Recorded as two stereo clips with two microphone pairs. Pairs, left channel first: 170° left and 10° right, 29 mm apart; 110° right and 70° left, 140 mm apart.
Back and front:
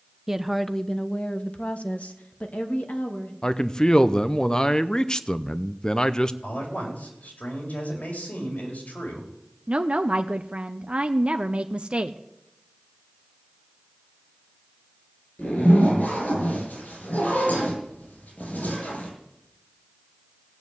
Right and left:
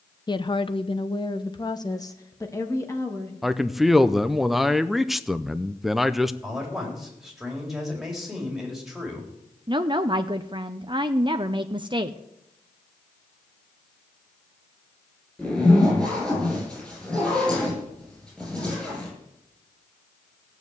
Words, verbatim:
He had hardly been aware of the process, but every hour. I can feel them when I reach them, and then I just. All at once, strange as it may seem, it is true. No, no, my good friend, I never make mistake.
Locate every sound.
0.3 s a woman speaking: 75° right, 0.7 m; by 3.3 s straight behind, 2.0 m
3.4 s a man speaking: 160° left, 0.5 m
6.4 s a man speaking: 155° left, 4 m
9.7 s a woman speaking: 25° left, 0.6 m
15.4 s a zipper: 165° left, 9.5 m